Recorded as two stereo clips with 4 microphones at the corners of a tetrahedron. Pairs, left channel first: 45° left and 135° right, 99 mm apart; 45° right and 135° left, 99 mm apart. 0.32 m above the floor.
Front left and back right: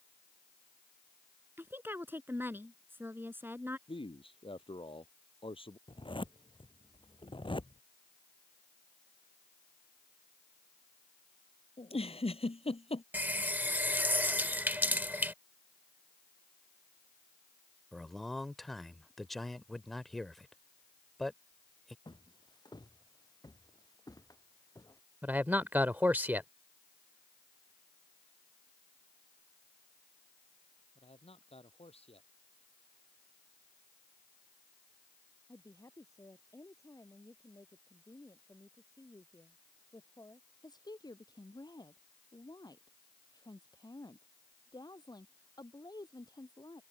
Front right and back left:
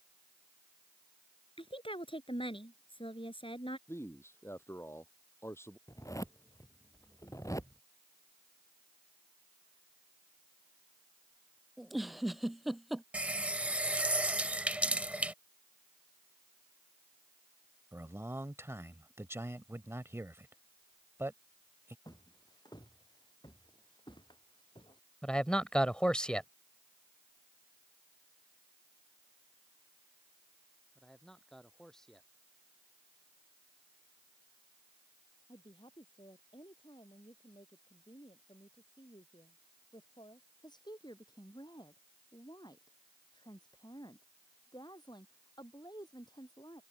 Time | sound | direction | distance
1.6 | a woman speaking | 65° right | ?
3.9 | a man speaking | 20° left | ?
5.9 | a zipper | 10° left | ?
11.8 | a giggle | 45° left | ?
13.1 | a running tap | 175° right | ?
17.9 | a man speaking | 130° left | ?
22.1 | footsteps | 5° left | ?
25.2 | a man speaking | 105° right | ?
30.9 | a man speaking | 40° left | ?
35.5 | a woman speaking | 10° right | ?
40.6 | a woman speaking | straight ahead | ?